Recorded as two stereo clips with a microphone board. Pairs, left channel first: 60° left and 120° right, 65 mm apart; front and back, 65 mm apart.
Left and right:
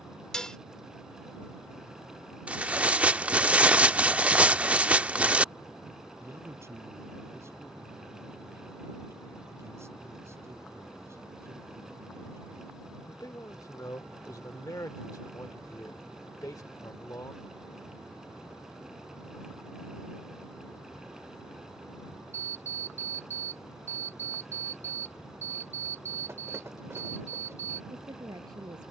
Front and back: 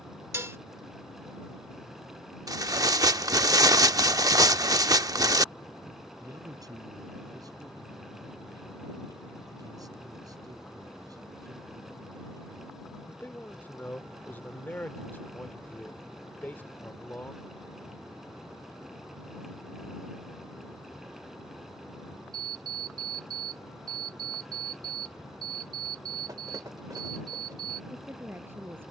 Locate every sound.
0.3 s dishes clattering: 140° left
2.5 s tearing paper: 170° left
6.2 s a man speaking: 165° right
13.1 s a man speaking: 55° left
22.3 s an alarm clock: 170° right
27.9 s a woman speaking: 125° right